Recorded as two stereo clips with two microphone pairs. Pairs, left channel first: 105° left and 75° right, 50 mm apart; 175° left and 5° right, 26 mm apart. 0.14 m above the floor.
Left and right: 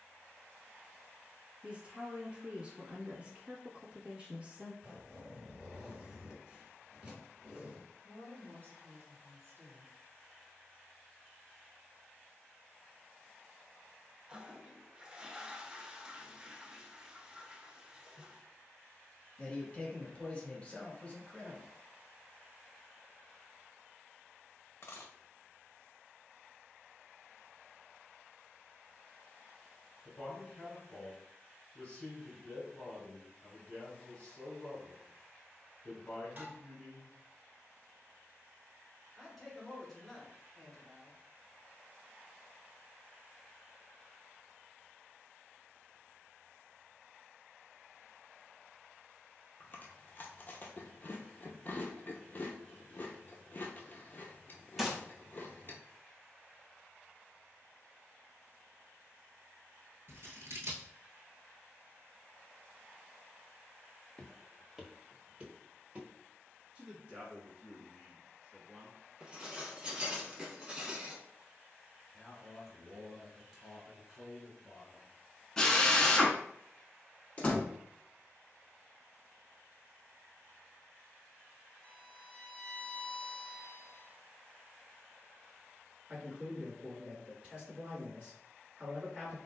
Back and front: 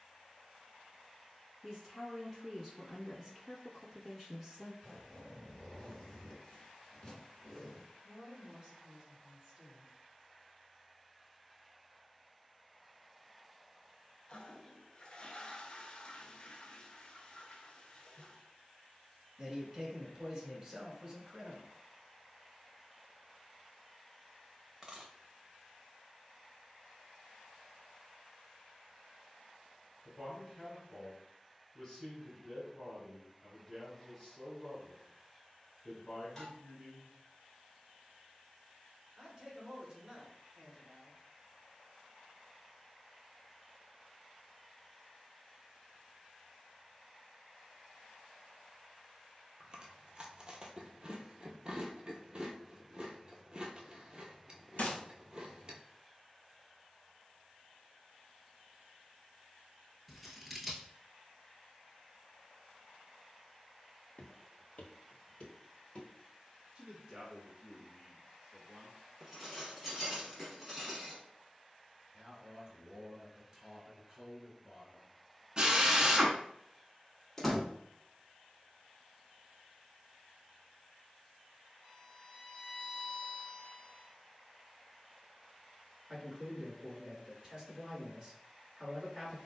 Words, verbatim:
These towering trees were under as careful cultivation as Center. More and more supplies were being stored. That he had taken the poison himself was incredible. Upon the catafalque was seen the dead body of a damsel so lovely that by her beauty... I'd take him over tonight, Antibal. To the devil with your weed, said one. Out like water at the top of the toilet bottom. I conclude, therefore, that the test of liveliness, however pathological,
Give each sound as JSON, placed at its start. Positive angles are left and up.
{"t": 1.6, "sound": "a woman speaking", "azimuth_deg": -90, "distance_m": 1.2}
{"t": 4.8, "sound": "a zipper", "azimuth_deg": -130, "distance_m": 1.7}
{"t": 8.0, "sound": "a woman speaking", "azimuth_deg": -70, "distance_m": 1.6}
{"t": 14.3, "sound": "a toilet flushing", "azimuth_deg": -140, "distance_m": 0.5}
{"t": 19.4, "sound": "a man speaking", "azimuth_deg": 60, "distance_m": 1.2}
{"t": 24.8, "sound": "a dropped coin", "azimuth_deg": 65, "distance_m": 0.7}
{"t": 30.1, "sound": "a man speaking", "azimuth_deg": 130, "distance_m": 1.7}
{"t": 36.4, "sound": "dishes clattering", "azimuth_deg": -110, "distance_m": 1.3}
{"t": 39.2, "sound": "a man speaking", "azimuth_deg": 20, "distance_m": 1.4}
{"t": 49.6, "sound": "chewing", "azimuth_deg": 50, "distance_m": 0.6}
{"t": 54.8, "sound": "a gunshot", "azimuth_deg": -160, "distance_m": 1.1}
{"t": 60.1, "sound": "scissors", "azimuth_deg": -95, "distance_m": 0.8}
{"t": 64.2, "sound": "footsteps", "azimuth_deg": 175, "distance_m": 0.6}
{"t": 66.8, "sound": "a man speaking", "azimuth_deg": -35, "distance_m": 1.6}
{"t": 69.2, "sound": "dishes clattering", "azimuth_deg": -95, "distance_m": 1.0}
{"t": 72.1, "sound": "a man speaking", "azimuth_deg": 5, "distance_m": 1.6}
{"t": 75.6, "sound": "a drill", "azimuth_deg": 35, "distance_m": 0.7}
{"t": 77.4, "sound": "a door slam", "azimuth_deg": 125, "distance_m": 0.8}
{"t": 81.8, "sound": "a violin", "azimuth_deg": 155, "distance_m": 1.7}
{"t": 86.1, "sound": "a man speaking", "azimuth_deg": -45, "distance_m": 1.9}